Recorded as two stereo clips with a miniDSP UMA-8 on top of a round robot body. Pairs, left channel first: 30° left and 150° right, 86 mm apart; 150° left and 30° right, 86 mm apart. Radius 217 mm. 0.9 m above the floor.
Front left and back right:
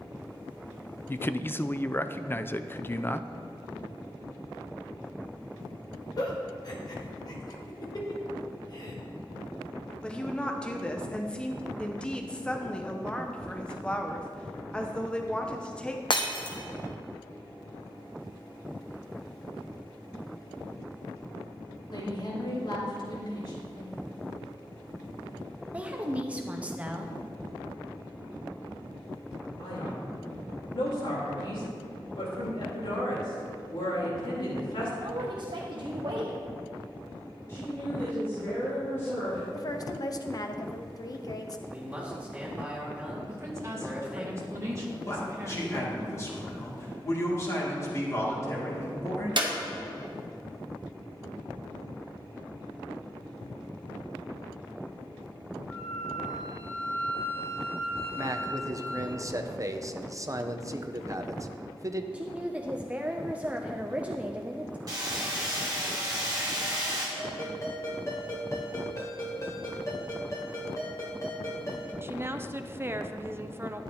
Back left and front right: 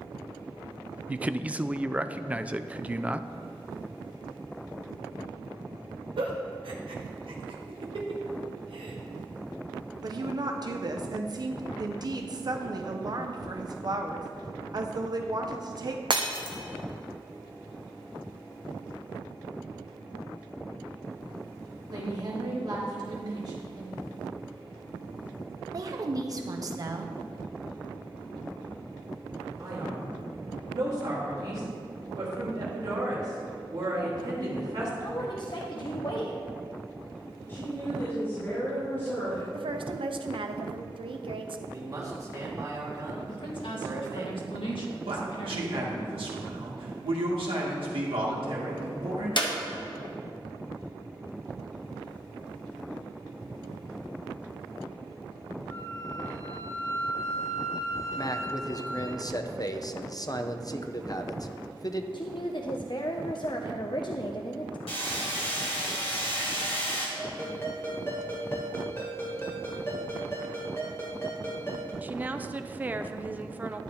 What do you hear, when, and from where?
1.1 s a man speaking: 20° left, 0.7 m
6.2 s a giggle: 15° right, 1.4 m
10.0 s a woman speaking: 45° right, 1.0 m
16.1 s breaking glass: straight ahead, 0.8 m
21.9 s a woman speaking: 5° left, 4 m
25.7 s a woman speaking: 75° right, 1.1 m
29.6 s a man speaking: 10° left, 3.5 m
35.0 s a man speaking: straight behind, 1.2 m
37.5 s a woman speaking: 85° left, 3.5 m
39.5 s a woman speaking: 15° right, 0.9 m
41.7 s a man speaking: 80° right, 2.5 m
43.3 s a woman speaking: 155° left, 2 m
45.1 s a man speaking: 25° right, 2.5 m
49.4 s a clap: straight behind, 1.3 m
55.7 s a flute: 95° left, 0.6 m
58.1 s a man speaking: 170° left, 0.9 m
62.1 s a woman speaking: 135° left, 0.7 m
64.9 s hammering: 165° left, 1.6 m
67.2 s a ringtone: 85° left, 2 m
72.0 s a woman speaking: 95° right, 0.8 m